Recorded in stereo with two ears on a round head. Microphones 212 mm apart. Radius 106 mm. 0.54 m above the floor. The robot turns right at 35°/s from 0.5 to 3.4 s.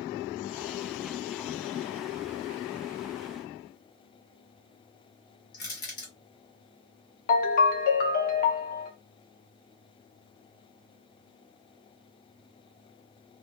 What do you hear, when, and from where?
5.5 s crushing: 40° left (ahead or behind), 1.8 m
7.3 s a ringtone: 35° left (ahead or behind), 0.6 m